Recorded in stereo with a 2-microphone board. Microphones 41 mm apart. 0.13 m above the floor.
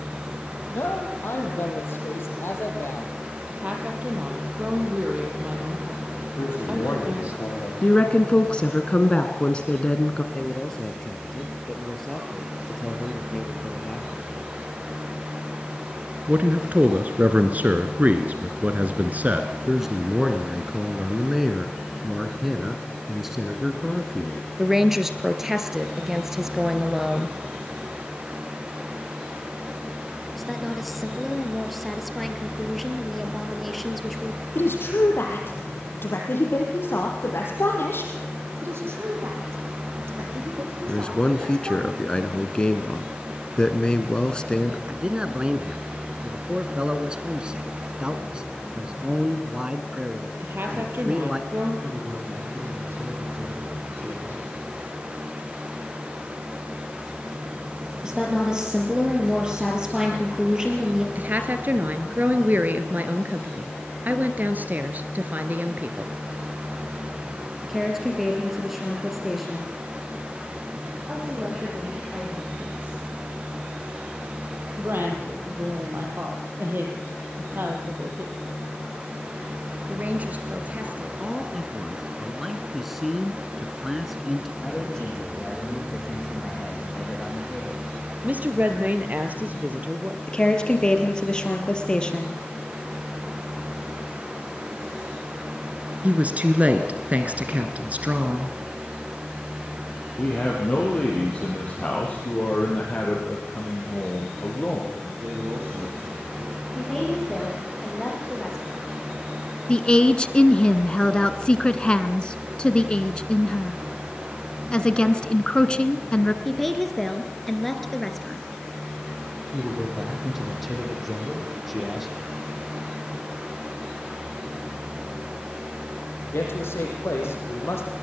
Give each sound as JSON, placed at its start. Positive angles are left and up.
{"t": 0.7, "sound": "a woman speaking", "side_deg": 60, "distance_m": 6.0}
{"t": 3.5, "sound": "a woman speaking", "side_deg": -35, "distance_m": 4.0}
{"t": 6.4, "sound": "a man speaking", "side_deg": 60, "distance_m": 8.5}
{"t": 7.8, "sound": "a woman speaking", "side_deg": 25, "distance_m": 1.5}
{"t": 10.3, "sound": "a man speaking", "side_deg": 10, "distance_m": 2.5}
{"t": 16.3, "sound": "a man speaking", "side_deg": -40, "distance_m": 1.8}
{"t": 19.7, "sound": "a man speaking", "side_deg": -5, "distance_m": 1.8}
{"t": 24.6, "sound": "a woman speaking", "side_deg": -10, "distance_m": 1.8}
{"t": 30.4, "sound": "a woman speaking", "side_deg": 0, "distance_m": 2.5}
{"t": 34.5, "sound": "a woman speaking", "side_deg": 60, "distance_m": 5.5}
{"t": 38.6, "sound": "a woman speaking", "side_deg": -70, "distance_m": 6.0}
{"t": 40.9, "sound": "a man speaking", "side_deg": 20, "distance_m": 1.3}
{"t": 44.9, "sound": "a man speaking", "side_deg": -20, "distance_m": 1.4}
{"t": 50.4, "sound": "a woman speaking", "side_deg": -60, "distance_m": 4.0}
{"t": 51.8, "sound": "a man speaking", "side_deg": -60, "distance_m": 6.0}
{"t": 58.0, "sound": "a woman speaking", "side_deg": -15, "distance_m": 3.5}
{"t": 61.1, "sound": "a woman speaking", "side_deg": -45, "distance_m": 2.0}
{"t": 67.6, "sound": "a woman speaking", "side_deg": -5, "distance_m": 3.0}
{"t": 71.1, "sound": "a woman speaking", "side_deg": -35, "distance_m": 7.0}
{"t": 74.8, "sound": "a woman speaking", "side_deg": -55, "distance_m": 4.5}
{"t": 79.9, "sound": "a woman speaking", "side_deg": -40, "distance_m": 3.0}
{"t": 81.2, "sound": "a man speaking", "side_deg": -5, "distance_m": 1.6}
{"t": 84.6, "sound": "a man speaking", "side_deg": 15, "distance_m": 6.5}
{"t": 88.2, "sound": "a woman speaking", "side_deg": -40, "distance_m": 2.5}
{"t": 90.3, "sound": "a woman speaking", "side_deg": 20, "distance_m": 3.0}
{"t": 96.0, "sound": "a woman speaking", "side_deg": -35, "distance_m": 1.8}
{"t": 100.2, "sound": "a man speaking", "side_deg": 25, "distance_m": 4.5}
{"t": 105.2, "sound": "a man speaking", "side_deg": -65, "distance_m": 5.0}
{"t": 106.8, "sound": "a woman speaking", "side_deg": 10, "distance_m": 9.5}
{"t": 109.7, "sound": "a woman speaking", "side_deg": 25, "distance_m": 1.1}
{"t": 116.5, "sound": "a woman speaking", "side_deg": 5, "distance_m": 2.0}
{"t": 119.5, "sound": "a man speaking", "side_deg": -5, "distance_m": 5.0}
{"t": 126.3, "sound": "a man speaking", "side_deg": 70, "distance_m": 6.0}